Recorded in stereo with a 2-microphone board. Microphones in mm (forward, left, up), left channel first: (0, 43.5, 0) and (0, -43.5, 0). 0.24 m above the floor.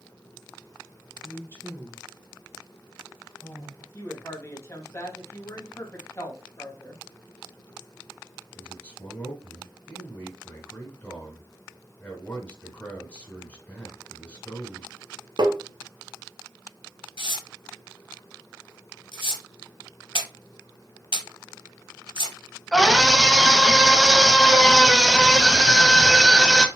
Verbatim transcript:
You too. Oh. You would hardly attempt that if you were in perfect health, Arthur. As it swung open, in leaped my great dog. At once the crowd surged back to the stove.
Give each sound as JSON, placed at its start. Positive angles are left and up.
{"t": 1.2, "sound": "a woman speaking", "side_deg": 25, "distance_m": 1.4}
{"t": 3.9, "sound": "a woman speaking", "side_deg": 30, "distance_m": 1.9}
{"t": 8.6, "sound": "a man speaking", "side_deg": 15, "distance_m": 1.8}
{"t": 15.4, "sound": "tapping", "side_deg": -65, "distance_m": 1.1}
{"t": 17.2, "sound": "tearing paper", "side_deg": 70, "distance_m": 2.5}
{"t": 22.7, "sound": "a scream", "side_deg": -5, "distance_m": 1.1}